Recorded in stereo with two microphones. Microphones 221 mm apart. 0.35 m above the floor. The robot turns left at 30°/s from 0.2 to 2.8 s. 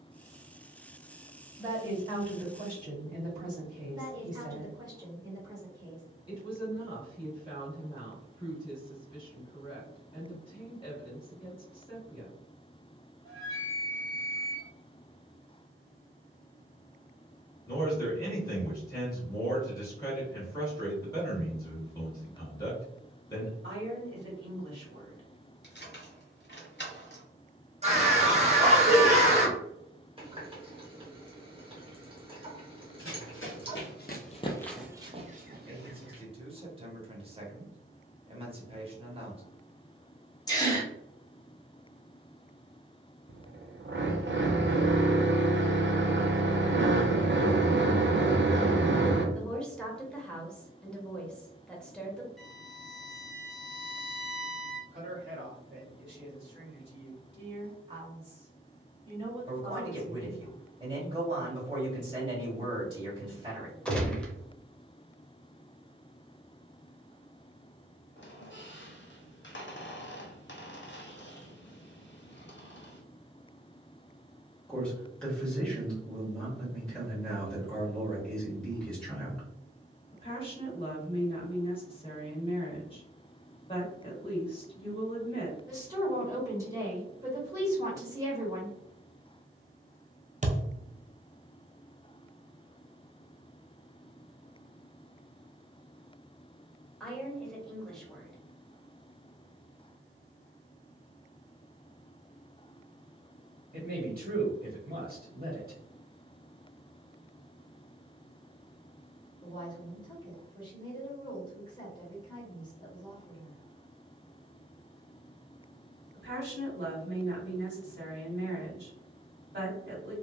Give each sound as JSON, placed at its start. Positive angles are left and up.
{"t": 1.6, "sound": "a woman speaking", "azimuth_deg": -10, "distance_m": 1.9}
{"t": 3.9, "sound": "a woman speaking", "side_deg": -15, "distance_m": 1.1}
{"t": 6.3, "sound": "a woman speaking", "side_deg": 25, "distance_m": 1.6}
{"t": 13.2, "sound": "a flute", "side_deg": -70, "distance_m": 1.1}
{"t": 17.7, "sound": "a man speaking", "side_deg": 15, "distance_m": 1.3}
{"t": 23.6, "sound": "a woman speaking", "side_deg": -55, "distance_m": 1.8}
{"t": 25.6, "sound": "keys jangling", "side_deg": 50, "distance_m": 1.2}
{"t": 27.8, "sound": "a scream", "side_deg": -30, "distance_m": 1.1}
{"t": 30.2, "sound": "a running tap", "side_deg": -25, "distance_m": 0.9}
{"t": 33.0, "sound": "running footsteps", "side_deg": 70, "distance_m": 1.2}
{"t": 35.7, "sound": "a man speaking", "side_deg": -25, "distance_m": 1.0}
{"t": 40.5, "sound": "a gasp", "side_deg": 15, "distance_m": 0.7}
{"t": 43.3, "sound": "a drill", "side_deg": -55, "distance_m": 0.6}
{"t": 49.4, "sound": "a woman speaking", "side_deg": 5, "distance_m": 0.9}
{"t": 52.4, "sound": "a violin", "side_deg": 0, "distance_m": 0.5}
{"t": 54.9, "sound": "a man speaking", "side_deg": -50, "distance_m": 1.7}
{"t": 57.3, "sound": "a woman speaking", "side_deg": -25, "distance_m": 1.6}
{"t": 59.5, "sound": "a man speaking", "side_deg": -25, "distance_m": 1.9}
{"t": 63.9, "sound": "a gunshot", "side_deg": 5, "distance_m": 0.7}
{"t": 68.2, "sound": "a squeak", "side_deg": 55, "distance_m": 0.6}
{"t": 74.7, "sound": "a man speaking", "side_deg": 5, "distance_m": 1.0}
{"t": 80.1, "sound": "a woman speaking", "side_deg": 25, "distance_m": 1.3}
{"t": 85.7, "sound": "a woman speaking", "side_deg": -15, "distance_m": 1.3}
{"t": 90.4, "sound": "a thud", "side_deg": -35, "distance_m": 0.6}
{"t": 97.0, "sound": "a woman speaking", "side_deg": 0, "distance_m": 1.4}
{"t": 103.7, "sound": "a man speaking", "side_deg": -40, "distance_m": 1.2}
{"t": 109.4, "sound": "a woman speaking", "side_deg": 20, "distance_m": 1.2}
{"t": 116.1, "sound": "a woman speaking", "side_deg": -50, "distance_m": 1.8}